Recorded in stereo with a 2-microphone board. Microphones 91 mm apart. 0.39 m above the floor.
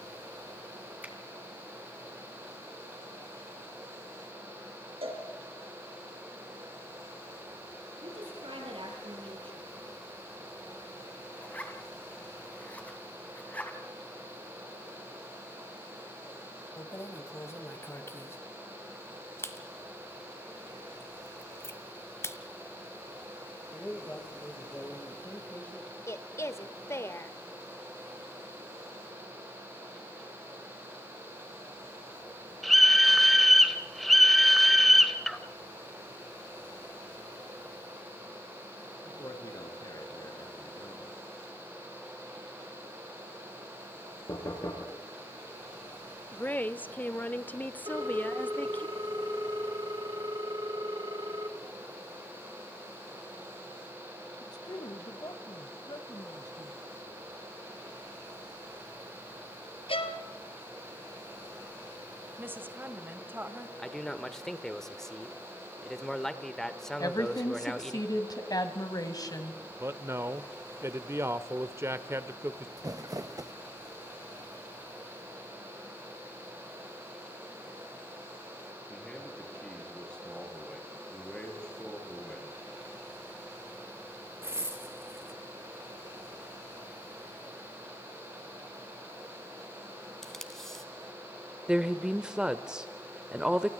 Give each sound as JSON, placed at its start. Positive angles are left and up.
{"t": 1.0, "sound": "a finger snap", "side_deg": -20, "distance_m": 2.5}
{"t": 5.0, "sound": "a cowbell", "side_deg": -80, "distance_m": 3.5}
{"t": 8.0, "sound": "a woman speaking", "side_deg": -80, "distance_m": 9.0}
{"t": 11.4, "sound": "a zipper", "side_deg": 15, "distance_m": 3.0}
{"t": 16.8, "sound": "keys jangling", "side_deg": 30, "distance_m": 1.6}
{"t": 23.7, "sound": "a man speaking", "side_deg": 15, "distance_m": 2.5}
{"t": 26.1, "sound": "a woman speaking", "side_deg": 30, "distance_m": 1.2}
{"t": 32.6, "sound": "a scream", "side_deg": 0, "distance_m": 1.7}
{"t": 39.0, "sound": "a man speaking", "side_deg": 45, "distance_m": 5.0}
{"t": 44.3, "sound": "knocking", "side_deg": 45, "distance_m": 7.0}
{"t": 46.3, "sound": "a woman speaking", "side_deg": 20, "distance_m": 0.8}
{"t": 47.9, "sound": "a ringtone", "side_deg": -50, "distance_m": 1.3}
{"t": 54.4, "sound": "a man speaking", "side_deg": 45, "distance_m": 1.4}
{"t": 59.9, "sound": "a violin", "side_deg": 85, "distance_m": 1.9}
{"t": 62.4, "sound": "a woman speaking", "side_deg": -20, "distance_m": 2.0}
{"t": 63.8, "sound": "a man speaking", "side_deg": 5, "distance_m": 1.2}
{"t": 67.0, "sound": "a woman speaking", "side_deg": 45, "distance_m": 2.0}
{"t": 69.8, "sound": "a man speaking", "side_deg": -30, "distance_m": 0.9}
{"t": 72.8, "sound": "crumpling", "side_deg": -40, "distance_m": 0.6}
{"t": 78.9, "sound": "a man speaking", "side_deg": 10, "distance_m": 6.5}
{"t": 84.4, "sound": "footsteps", "side_deg": -25, "distance_m": 2.0}
{"t": 90.2, "sound": "tape being pulled", "side_deg": 5, "distance_m": 2.5}
{"t": 91.7, "sound": "a woman speaking", "side_deg": -10, "distance_m": 0.9}